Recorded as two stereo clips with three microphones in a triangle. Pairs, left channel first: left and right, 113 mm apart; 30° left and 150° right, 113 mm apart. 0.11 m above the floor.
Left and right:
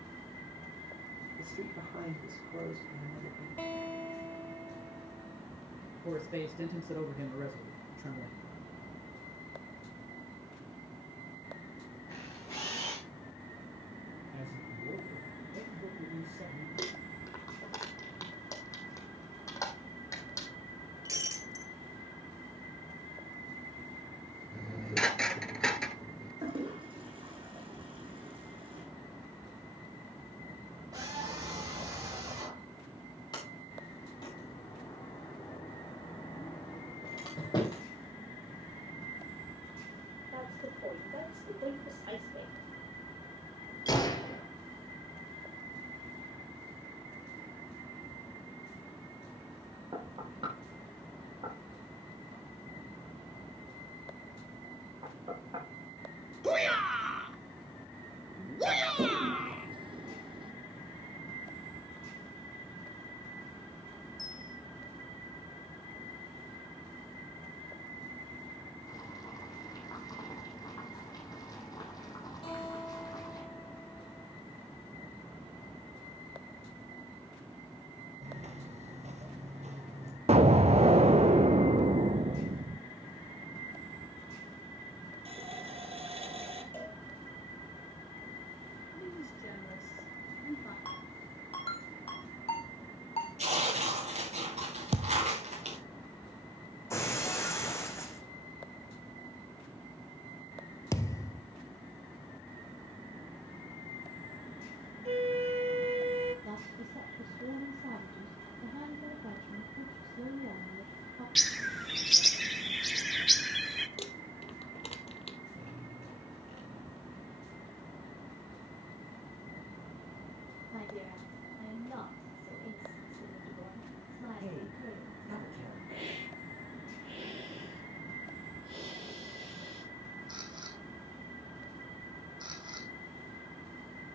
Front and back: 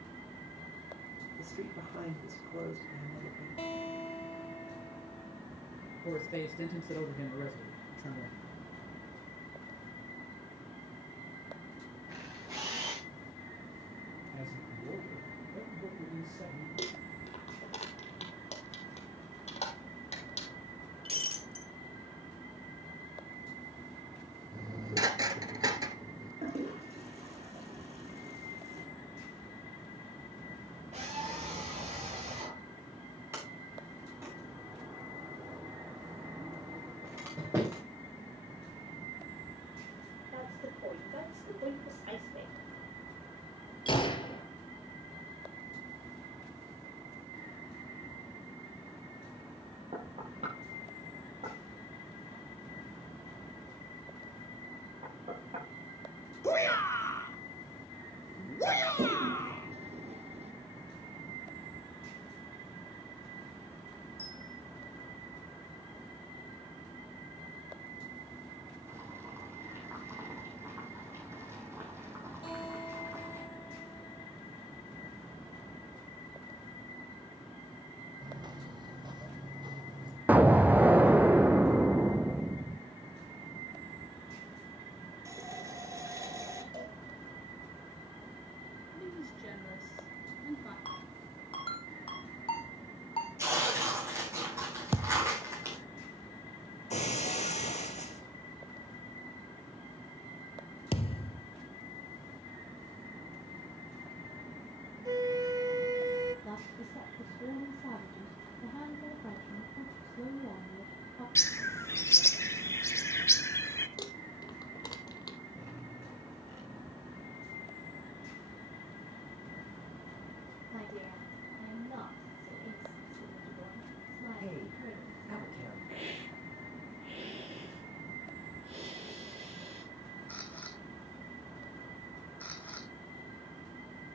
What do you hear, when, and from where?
1.4 s a woman speaking: 135° right, 8 m
3.6 s a guitar: 15° left, 1.1 m
6.0 s a man speaking: 30° right, 2.5 m
12.1 s a camera shutter: 150° left, 4.5 m
14.3 s a man speaking: 90° right, 3 m
16.8 s crumpling: 30° left, 2.5 m
21.1 s breaking glass: 145° right, 1.2 m
24.5 s dishes clattering: 170° left, 1.3 m
26.4 s a toilet flushing: 130° right, 4 m
30.9 s a scream: 150° right, 7.5 m
33.3 s a sliding door: 140° left, 4.5 m
40.3 s a woman speaking: 140° right, 8.5 m
43.9 s a gunshot: 50° left, 2 m
49.9 s knocking: 135° right, 8 m
56.4 s a shout: 10° right, 1.2 m
59.0 s a toilet flushing: 130° right, 0.9 m
64.2 s a bell: 145° right, 6 m
68.9 s boiling: 145° left, 3.5 m
72.4 s a guitar: 65° left, 3 m
78.2 s footsteps: 100° right, 2.5 m
80.3 s an explosion: 75° right, 0.9 m
85.2 s a running tap: 90° right, 1.7 m
86.7 s a cowbell: 160° left, 3 m
88.9 s a woman speaking: 110° left, 1.8 m
90.8 s a ringtone: 65° left, 4 m
93.4 s tearing paper: 85° right, 6 m
94.9 s a thud: 80° right, 0.7 m
96.9 s breaking glass: 25° left, 1.3 m
100.9 s a thud: 35° left, 0.5 m
105.0 s a flute: 100° right, 0.7 m
106.5 s a woman speaking: 50° right, 4.5 m
111.3 s a bird: straight ahead, 0.5 m
114.0 s crumpling: 80° left, 1.1 m
115.5 s dripping: 85° right, 7 m
120.7 s a woman speaking: 160° right, 5.5 m
124.4 s a man speaking: 70° right, 5 m
125.9 s a hiss: 130° right, 6.5 m
130.3 s a camera shutter: 45° right, 2.0 m